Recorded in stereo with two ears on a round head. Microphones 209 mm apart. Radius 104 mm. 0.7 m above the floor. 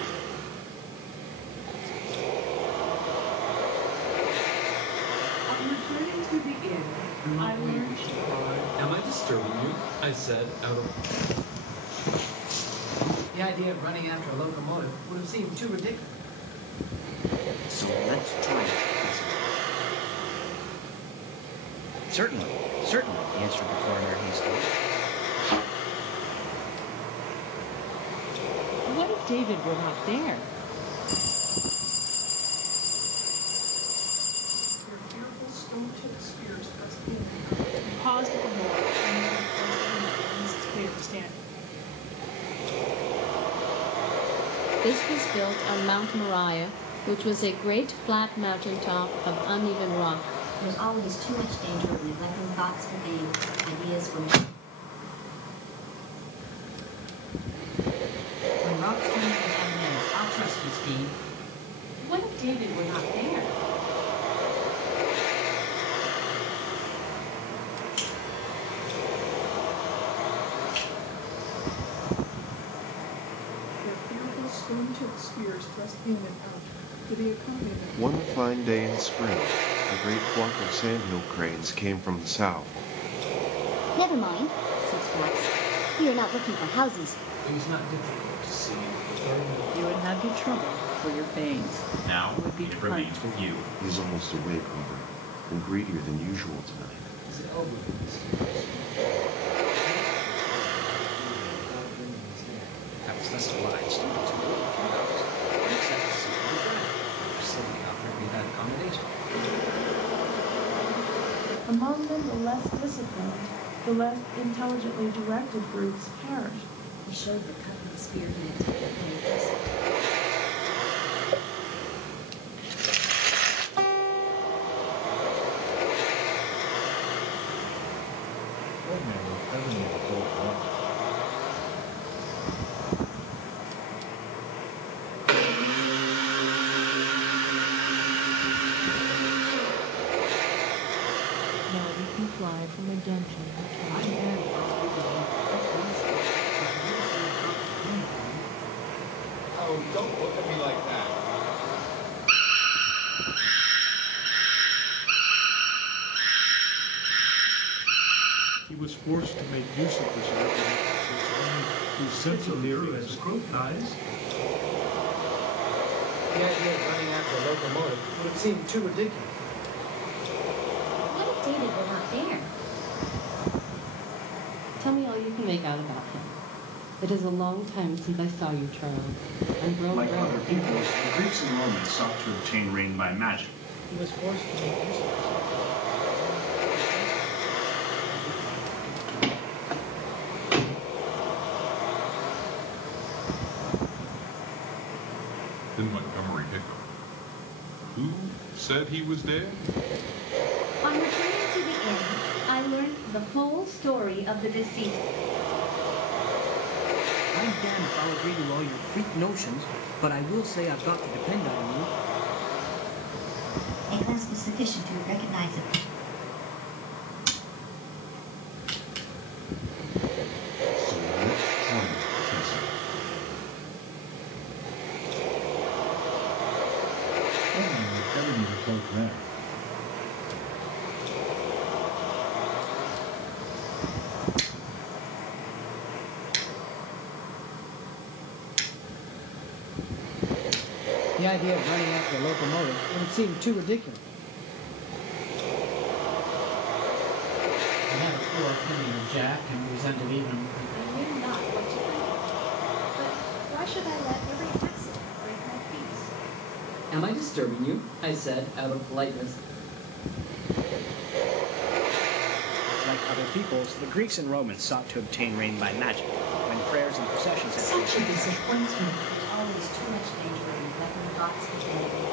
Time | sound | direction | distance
5.5 | a woman speaking | 45° right (ahead or behind) | 1.5 m
7.2 | a man speaking | 40° right (ahead or behind) | 3.5 m
8.8 | a man speaking | 65° right (ahead or behind) | 2.5 m
11.0 | footsteps | 40° left (ahead or behind) | 1.0 m
13.3 | a man speaking | 60° right (ahead or behind) | 3.5 m
17.7 | a man speaking | 55° left (ahead or behind) | 1.3 m
22.1 | a man speaking | 45° right (ahead or behind) | 0.8 m
25.4 | a thud | 35° right (ahead or behind) | 5 m
28.9 | a woman speaking | 25° left (ahead or behind) | 0.6 m
31.1 | a bell | 25° left (ahead or behind) | 1.3 m
34.9 | a woman speaking | 60° left (ahead or behind) | 3.5 m
37.9 | a woman speaking | 30° right (ahead or behind) | 1.3 m
44.8 | a woman speaking | 20° left (ahead or behind) | 0.8 m
50.6 | a woman speaking | 65° right (ahead or behind) | 5 m
53.3 | a rattle | 45° right (ahead or behind) | 0.7 m
58.6 | a man speaking | 75° right (ahead or behind) | 4.5 m
62.0 | a woman speaking | 45° right (ahead or behind) | 4 m
68.0 | a buzzer | 50° left (ahead or behind) | 3 m
73.8 | a woman speaking | 40° left (ahead or behind) | 0.8 m
78.0 | a man speaking | centre (ahead or behind) | 0.7 m
84.0 | a woman speaking | 20° left (ahead or behind) | 0.6 m
87.4 | a man speaking | 75° right (ahead or behind) | 2.0 m
89.7 | a woman speaking | centre (ahead or behind) | 0.9 m
92.0 | a man speaking | 55° right (ahead or behind) | 4 m
93.8 | a man speaking | 5° right (ahead or behind) | 1.0 m
97.3 | a man speaking | 55° right (ahead or behind) | 5 m
103.1 | a man speaking | 45° right (ahead or behind) | 1.5 m
109.3 | boiling | 35° left (ahead or behind) | 3 m
111.7 | a woman speaking | 5° right (ahead or behind) | 1.8 m
117.1 | a woman speaking | 45° left (ahead or behind) | 1.9 m
119.7 | a door slam | 15° left (ahead or behind) | 0.7 m
121.3 | crumpling | 40° right (ahead or behind) | 0.7 m
123.8 | a guitar | 50° right (ahead or behind) | 3.5 m
128.8 | a man speaking | 20° right (ahead or behind) | 1.2 m
135.3 | a blender | 70° right (ahead or behind) | 2.5 m
141.7 | a woman speaking | 25° right (ahead or behind) | 0.7 m
143.9 | a man speaking | 45° right (ahead or behind) | 4.5 m
149.5 | a man speaking | 20° left (ahead or behind) | 3 m
152.3 | a scream | 65° right (ahead or behind) | 2.5 m
158.7 | a man speaking | 55° left (ahead or behind) | 0.9 m
162.3 | a man speaking | 25° right (ahead or behind) | 3.5 m
166.3 | a man speaking | 25° right (ahead or behind) | 3 m
171.1 | a woman speaking | 30° right (ahead or behind) | 3.5 m
174.8 | a woman speaking | 25° right (ahead or behind) | 1.2 m
179.9 | a man speaking | 55° right (ahead or behind) | 5 m
183.9 | a man speaking | 25° right (ahead or behind) | 2.5 m
189.1 | a door slam | 10° right (ahead or behind) | 1.5 m
195.8 | a man speaking | 65° right (ahead or behind) | 1.5 m
200.8 | a woman speaking | 35° left (ahead or behind) | 1.9 m
207.3 | a man speaking | 40° left (ahead or behind) | 0.8 m
213.9 | a woman speaking | 35° right (ahead or behind) | 5.5 m
215.7 | a camera shutter | 70° right (ahead or behind) | 5 m
220.8 | a man speaking | 50° right (ahead or behind) | 1.7 m
227.5 | a man speaking | 55° right (ahead or behind) | 0.9 m
234.4 | scissors | 55° right (ahead or behind) | 3 m
241.2 | a man speaking | 25° left (ahead or behind) | 0.7 m
247.9 | a man speaking | 35° right (ahead or behind) | 4 m
250.7 | a woman speaking | centre (ahead or behind) | 1.8 m
256.9 | a man speaking | centre (ahead or behind) | 2.0 m
262.8 | a man speaking | 40° right (ahead or behind) | 0.6 m
267.6 | a woman speaking | 55° right (ahead or behind) | 2.5 m
269.1 | a woman speaking | 70° right (ahead or behind) | 4 m